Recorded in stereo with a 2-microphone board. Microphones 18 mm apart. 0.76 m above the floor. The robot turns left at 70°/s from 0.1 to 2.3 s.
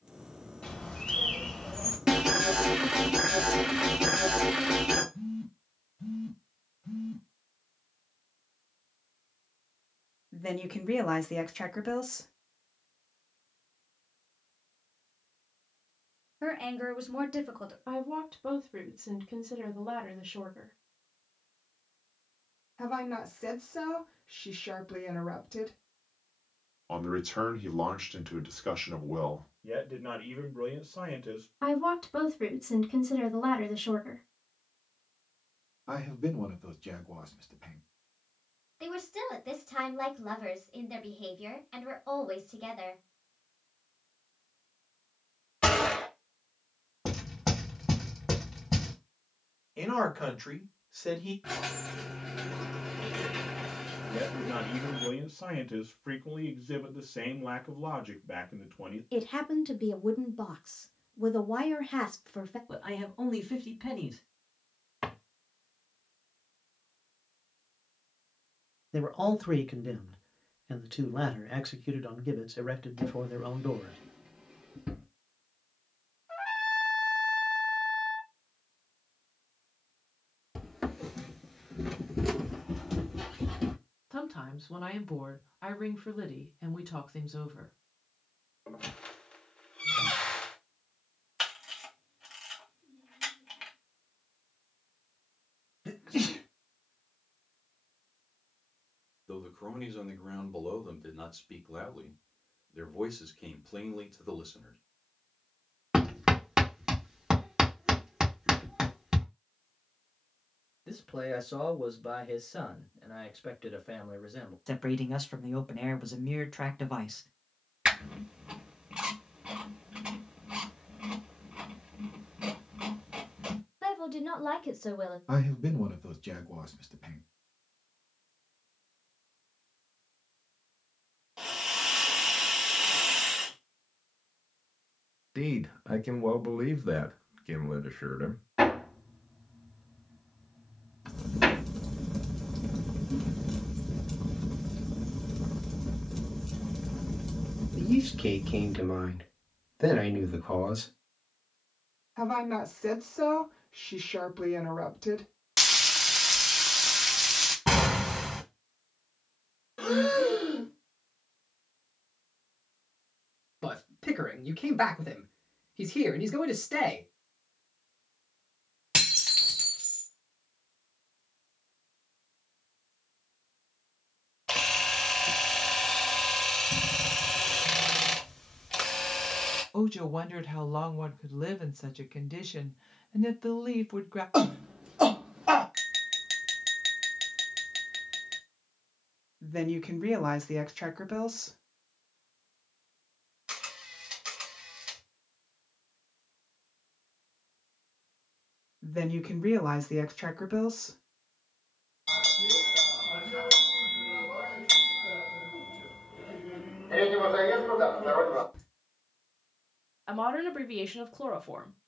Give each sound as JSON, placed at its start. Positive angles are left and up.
{"t": 0.6, "sound": "a bird", "azimuth_deg": 115, "distance_m": 1.0}
{"t": 2.1, "sound": "an alarm", "side_deg": -20, "distance_m": 0.9}
{"t": 5.1, "sound": "a phone buzzing", "side_deg": 35, "distance_m": 0.8}
{"t": 10.3, "sound": "a woman speaking", "side_deg": 30, "distance_m": 0.6}
{"t": 16.4, "sound": "a woman speaking", "side_deg": -55, "distance_m": 1.0}
{"t": 17.9, "sound": "a woman speaking", "side_deg": -55, "distance_m": 0.8}
{"t": 22.8, "sound": "a woman speaking", "side_deg": 55, "distance_m": 0.8}
{"t": 26.9, "sound": "a man speaking", "side_deg": -25, "distance_m": 0.9}
{"t": 29.6, "sound": "a man speaking", "side_deg": -50, "distance_m": 0.7}
{"t": 31.6, "sound": "a woman speaking", "side_deg": 15, "distance_m": 1.5}
{"t": 35.9, "sound": "a man speaking", "side_deg": -15, "distance_m": 1.4}
{"t": 38.8, "sound": "a woman speaking", "side_deg": -10, "distance_m": 1.5}
{"t": 45.6, "sound": "a gunshot", "side_deg": 60, "distance_m": 1.2}
{"t": 47.0, "sound": "knocking", "side_deg": 5, "distance_m": 1.5}
{"t": 49.8, "sound": "a man speaking", "side_deg": 0, "distance_m": 1.1}
{"t": 51.4, "sound": "a squeak", "side_deg": -10, "distance_m": 0.6}
{"t": 54.1, "sound": "a man speaking", "side_deg": -20, "distance_m": 0.8}
{"t": 59.1, "sound": "a woman speaking", "side_deg": 40, "distance_m": 0.6}
{"t": 62.7, "sound": "a man speaking", "side_deg": -5, "distance_m": 1.6}
{"t": 65.0, "sound": "a drawer", "side_deg": -20, "distance_m": 1.3}
{"t": 68.9, "sound": "a man speaking", "side_deg": -5, "distance_m": 0.6}
{"t": 73.0, "sound": "a drawer", "side_deg": -70, "distance_m": 1.2}
{"t": 76.3, "sound": "a trumpet", "side_deg": 35, "distance_m": 0.8}
{"t": 80.5, "sound": "footsteps", "side_deg": 5, "distance_m": 0.9}
{"t": 84.1, "sound": "a woman speaking", "side_deg": 30, "distance_m": 0.8}
{"t": 88.7, "sound": "a squeak", "side_deg": 70, "distance_m": 0.6}
{"t": 91.4, "sound": "a camera shutter", "side_deg": -10, "distance_m": 1.1}
{"t": 95.8, "sound": "a sneeze", "side_deg": 0, "distance_m": 0.6}
{"t": 99.3, "sound": "a man speaking", "side_deg": 0, "distance_m": 1.0}
{"t": 105.9, "sound": "hammering", "side_deg": -30, "distance_m": 0.9}
{"t": 110.9, "sound": "a man speaking", "side_deg": 20, "distance_m": 0.9}
{"t": 114.7, "sound": "a man speaking", "side_deg": 15, "distance_m": 0.7}
{"t": 117.8, "sound": "a squeak", "side_deg": -60, "distance_m": 0.8}
{"t": 123.8, "sound": "a woman speaking", "side_deg": 35, "distance_m": 0.8}
{"t": 125.3, "sound": "a man speaking", "side_deg": 0, "distance_m": 0.6}
{"t": 131.4, "sound": "a hiss", "side_deg": -35, "distance_m": 1.0}
{"t": 135.3, "sound": "a man speaking", "side_deg": -20, "distance_m": 0.6}
{"t": 138.6, "sound": "hammering", "side_deg": 0, "distance_m": 1.2}
{"t": 141.1, "sound": "a crack", "side_deg": 15, "distance_m": 0.7}
{"t": 147.8, "sound": "a man speaking", "side_deg": -10, "distance_m": 1.2}
{"t": 152.2, "sound": "a woman speaking", "side_deg": 25, "distance_m": 1.3}
{"t": 155.6, "sound": "frying", "side_deg": -10, "distance_m": 0.5}
{"t": 157.7, "sound": "an explosion", "side_deg": 0, "distance_m": 1.1}
{"t": 159.8, "sound": "breathing", "side_deg": 60, "distance_m": 0.8}
{"t": 163.6, "sound": "a man speaking", "side_deg": 35, "distance_m": 0.9}
{"t": 168.9, "sound": "dishes clattering", "side_deg": -70, "distance_m": 1.3}
{"t": 174.5, "sound": "a camera shutter", "side_deg": 30, "distance_m": 0.7}
{"t": 179.7, "sound": "a woman speaking", "side_deg": 20, "distance_m": 0.5}
{"t": 184.3, "sound": "a shout", "side_deg": -55, "distance_m": 0.7}
{"t": 185.7, "sound": "tapping", "side_deg": -20, "distance_m": 0.6}
{"t": 189.4, "sound": "a woman speaking", "side_deg": -25, "distance_m": 0.6}
{"t": 193.5, "sound": "a camera shutter", "side_deg": -50, "distance_m": 1.1}
{"t": 198.8, "sound": "a woman speaking", "side_deg": 15, "distance_m": 0.8}
{"t": 202.1, "sound": "a bell", "side_deg": 50, "distance_m": 0.9}
{"t": 208.5, "sound": "laughter", "side_deg": 10, "distance_m": 1.2}
{"t": 210.1, "sound": "a woman speaking", "side_deg": -30, "distance_m": 0.7}